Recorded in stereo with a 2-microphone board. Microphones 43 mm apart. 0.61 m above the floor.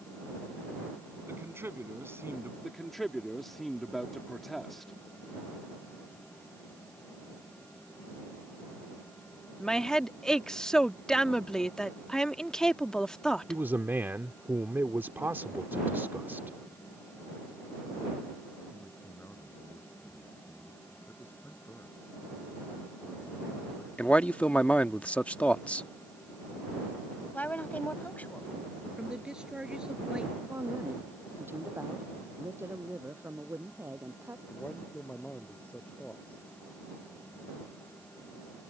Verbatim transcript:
The contributors seemed, the contributors seemed about to protest. My head aches so damnably that I am incapable of thought. He was a man whom it was possible to disgust. And why do you fill my mind with such thoughts? Why were not they more punctual? From the discharges of light upon running. He turned about, lifted a liver from a wooden peg, and cut. Why do you fill my mind with such thoughts?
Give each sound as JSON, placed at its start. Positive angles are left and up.
{"t": 1.3, "sound": "a man speaking", "side_deg": -65}
{"t": 2.6, "sound": "a man speaking", "side_deg": 5}
{"t": 9.6, "sound": "a woman speaking", "side_deg": 15}
{"t": 13.5, "sound": "a man speaking", "side_deg": -55}
{"t": 18.7, "sound": "a man speaking", "side_deg": 55}
{"t": 24.0, "sound": "a man speaking", "side_deg": 30}
{"t": 27.3, "sound": "a woman speaking", "side_deg": 40}
{"t": 29.0, "sound": "a man speaking", "side_deg": -20}
{"t": 30.4, "sound": "a woman speaking", "side_deg": -65}
{"t": 34.5, "sound": "a man speaking", "side_deg": 30}